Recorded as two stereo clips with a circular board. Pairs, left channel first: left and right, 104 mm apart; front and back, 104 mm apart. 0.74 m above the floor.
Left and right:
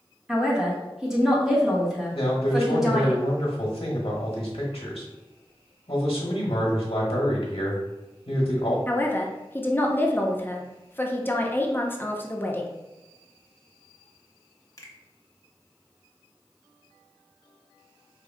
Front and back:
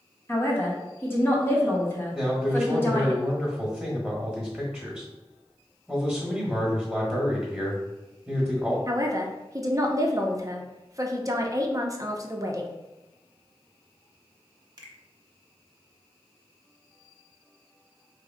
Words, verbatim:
However, he did not live long with her, Now, for there's he one very died. wonderful thing about all these pictures. Although so many martyrs lie buried here, nearly all. However, he did not live long with her, for he died eight months after the wedding.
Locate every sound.
0.3 s a man speaking: 15° right, 1.0 m
2.1 s a man speaking: 95° left, 1.3 m
8.9 s a man speaking: 150° left, 0.6 m
14.8 s a finger snap: 140° left, 0.9 m